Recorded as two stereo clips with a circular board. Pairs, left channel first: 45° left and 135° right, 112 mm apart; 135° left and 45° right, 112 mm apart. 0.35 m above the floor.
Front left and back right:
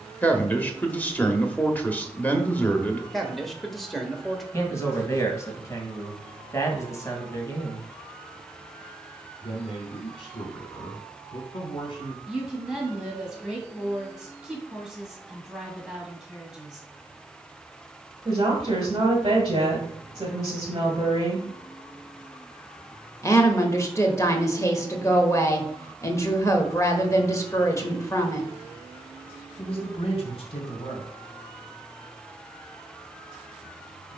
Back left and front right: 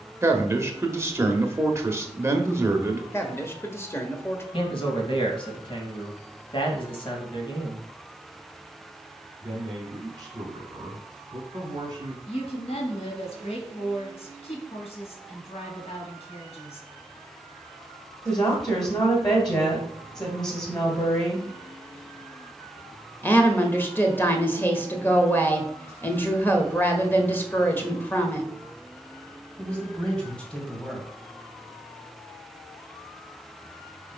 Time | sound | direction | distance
0.2 | a man speaking | 15° right | 1.0 m
3.1 | a man speaking | 130° left | 1.1 m
4.5 | a man speaking | 105° left | 1.8 m
9.4 | a man speaking | 5° left | 2.5 m
12.3 | a woman speaking | 140° left | 3 m
18.2 | a woman speaking | straight behind | 1.7 m
23.2 | a woman speaking | 80° left | 1.1 m
29.6 | a man speaking | 55° left | 2.5 m